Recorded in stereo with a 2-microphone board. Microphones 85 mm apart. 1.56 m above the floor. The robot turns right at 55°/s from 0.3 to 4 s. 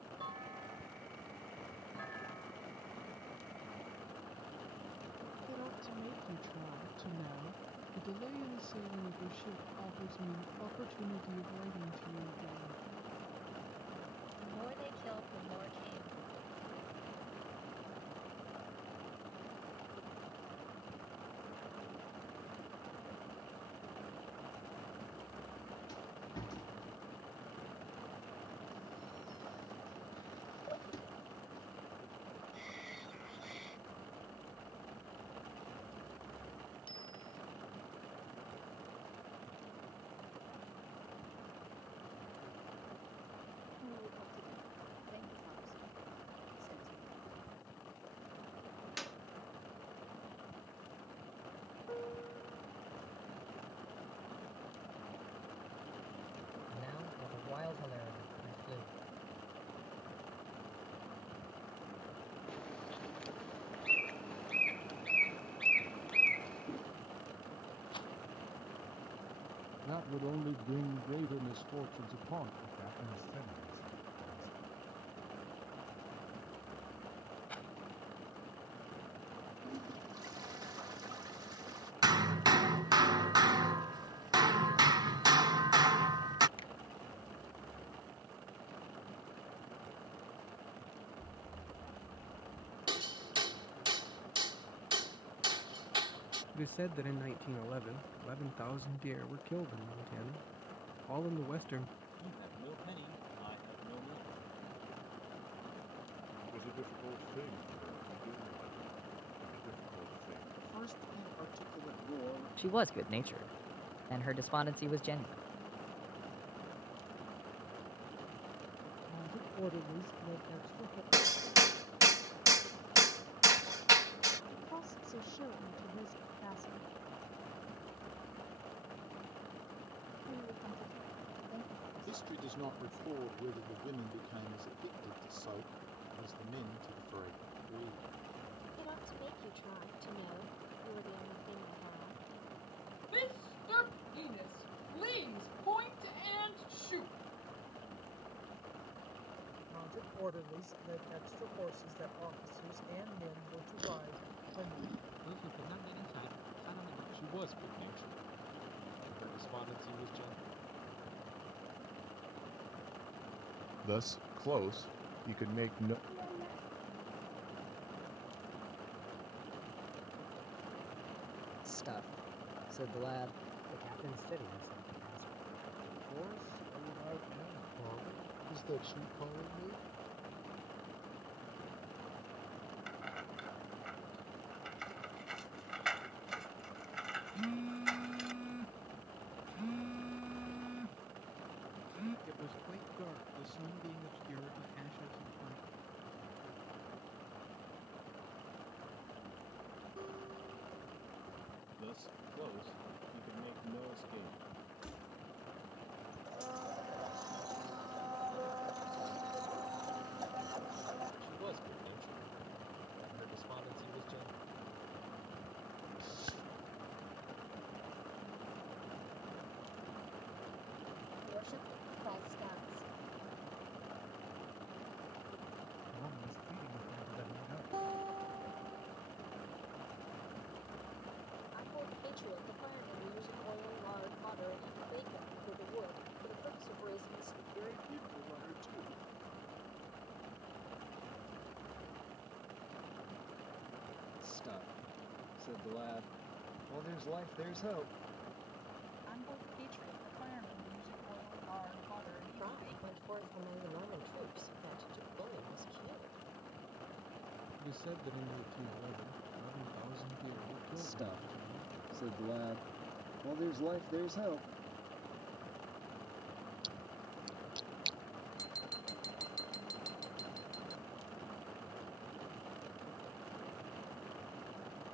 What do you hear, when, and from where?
0.2 s a clunk: 70° right; by 2.6 s 55° left
5.5 s a woman speaking: 65° right (ahead or behind)
8.0 s a woman speaking: 10° left (ahead or behind)
14.4 s a woman speaking: centre (ahead or behind)
25.9 s a rattle: 50° left (ahead or behind)
30.7 s dripping: 75° left (ahead or behind)
32.5 s a shout: 5° right (ahead or behind)
36.9 s a bicycle bell: 70° left (ahead or behind)
43.8 s a woman speaking: 40° right (ahead or behind)
49.0 s a clap: 5° right (ahead or behind)
51.9 s a piano: 40° left (ahead or behind)
56.7 s a man speaking: 10° left (ahead or behind)
62.5 s a bird: 10° left (ahead or behind)
67.9 s a rattle: 70° left (ahead or behind)
69.8 s a man speaking: 65° right (ahead or behind)
72.6 s a man speaking: 30° left (ahead or behind)
77.5 s a rattle: 15° left (ahead or behind)
79.6 s a toilet flushing: 55° right (ahead or behind)
82.0 s hammering: 55° right (ahead or behind)
86.6 s a finger snap: 85° left
91.2 s an explosion: 10° left (ahead or behind)
92.9 s hammering: 70° right (ahead or behind)
96.5 s a man speaking: 20° left (ahead or behind)
102.0 s a man speaking: 65° left (ahead or behind)
106.5 s a man speaking: 25° left (ahead or behind)
110.6 s a man speaking: 60° left (ahead or behind)
112.6 s a man speaking: 20° left (ahead or behind)
119.1 s a woman speaking: 55° left (ahead or behind)
121.1 s hammering: 45° right (ahead or behind)
124.5 s a woman speaking: 50° left (ahead or behind)
130.3 s a woman speaking: 40° right (ahead or behind)
132.1 s a man speaking: 85° right
138.8 s a woman speaking: 75° left (ahead or behind)
143.1 s a shout: 80° left
149.7 s a woman speaking: 40° right (ahead or behind)
153.8 s chewing: 70° right (ahead or behind)
155.2 s a man speaking: 70° left (ahead or behind)
157.1 s a man speaking: 75° left (ahead or behind)
163.8 s a man speaking: 45° right (ahead or behind)
166.1 s a child speaking: 35° right (ahead or behind)
171.7 s a man speaking: 10° left (ahead or behind)
173.7 s a man speaking: 25° right (ahead or behind)
175.9 s a man speaking: 30° right (ahead or behind)
177.8 s a man speaking: 80° left
182.9 s keys jangling: 5° right (ahead or behind)
187.3 s a phone buzzing: 15° right (ahead or behind)
192.3 s a man speaking: 5° right (ahead or behind)
200.0 s a guitar: 70° right (ahead or behind)
201.8 s a man speaking: 85° right
204.8 s keys jangling: 10° right (ahead or behind)
206.3 s a blender: 50° right (ahead or behind)
211.2 s a man speaking: 90° right
216.0 s a whoosh: 75° right (ahead or behind)
221.2 s a woman speaking: 65° right (ahead or behind)
225.9 s a man speaking: 30° left (ahead or behind)
227.7 s a guitar: 85° right
231.5 s a woman speaking: 60° left (ahead or behind)
237.4 s a man speaking: 5° left (ahead or behind)
244.2 s a man speaking: 15° left (ahead or behind)
249.1 s a woman speaking: 10° left (ahead or behind)
252.4 s a woman speaking: 90° right
257.6 s a man speaking: 75° right (ahead or behind)
260.8 s a man speaking: 60° right (ahead or behind)
266.6 s a splash: 70° right (ahead or behind)
268.4 s tapping: 45° left (ahead or behind)